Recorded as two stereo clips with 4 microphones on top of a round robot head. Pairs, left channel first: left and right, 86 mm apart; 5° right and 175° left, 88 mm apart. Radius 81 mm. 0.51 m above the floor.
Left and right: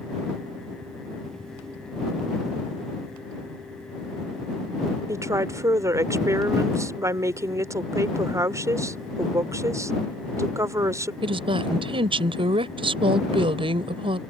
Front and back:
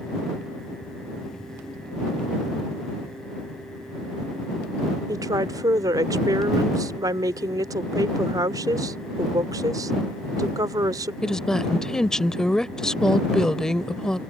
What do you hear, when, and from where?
5.1 s a woman speaking: 140° right
11.2 s a woman speaking: 90° right